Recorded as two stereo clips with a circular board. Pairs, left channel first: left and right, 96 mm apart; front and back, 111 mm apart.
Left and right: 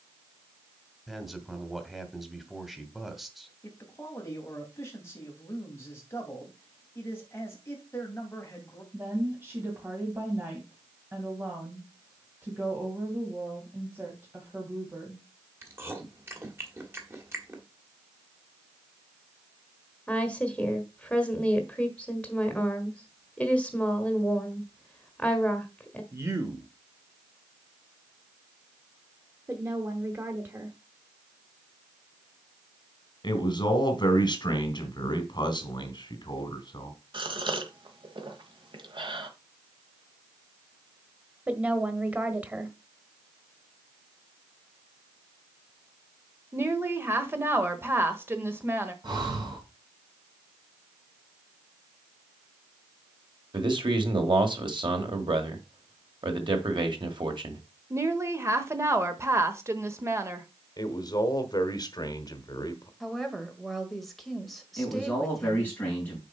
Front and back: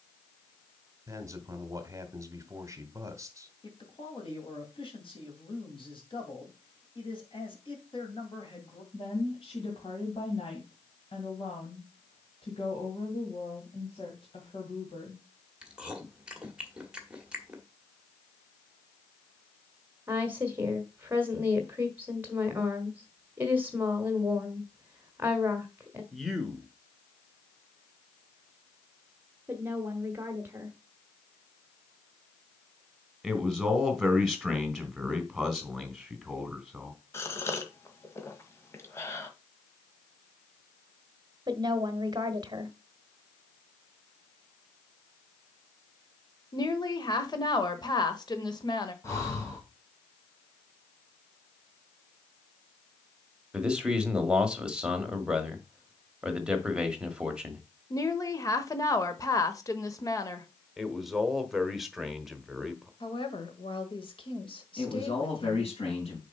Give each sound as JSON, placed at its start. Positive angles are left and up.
{"t": 1.1, "sound": "a man speaking", "azimuth_deg": -175, "distance_m": 1.3}
{"t": 3.6, "sound": "a man speaking", "azimuth_deg": 30, "distance_m": 2.5}
{"t": 8.9, "sound": "a woman speaking", "azimuth_deg": -25, "distance_m": 2.0}
{"t": 15.6, "sound": "chewing", "azimuth_deg": -110, "distance_m": 1.6}
{"t": 20.1, "sound": "a woman speaking", "azimuth_deg": 150, "distance_m": 1.2}
{"t": 26.1, "sound": "a man speaking", "azimuth_deg": -90, "distance_m": 1.0}
{"t": 29.5, "sound": "a woman speaking", "azimuth_deg": -125, "distance_m": 1.2}
{"t": 33.2, "sound": "a man speaking", "azimuth_deg": 90, "distance_m": 2.0}
{"t": 37.1, "sound": "a gasp", "azimuth_deg": -65, "distance_m": 1.3}
{"t": 41.5, "sound": "a woman speaking", "azimuth_deg": -155, "distance_m": 1.1}
{"t": 46.5, "sound": "a woman speaking", "azimuth_deg": -30, "distance_m": 1.2}
{"t": 49.0, "sound": "breathing", "azimuth_deg": -60, "distance_m": 2.5}
{"t": 53.5, "sound": "a man speaking", "azimuth_deg": -100, "distance_m": 1.5}
{"t": 57.9, "sound": "a woman speaking", "azimuth_deg": -45, "distance_m": 1.1}
{"t": 60.8, "sound": "a man speaking", "azimuth_deg": 90, "distance_m": 1.2}
{"t": 63.0, "sound": "a woman speaking", "azimuth_deg": 5, "distance_m": 1.6}
{"t": 64.8, "sound": "a man speaking", "azimuth_deg": 20, "distance_m": 3.5}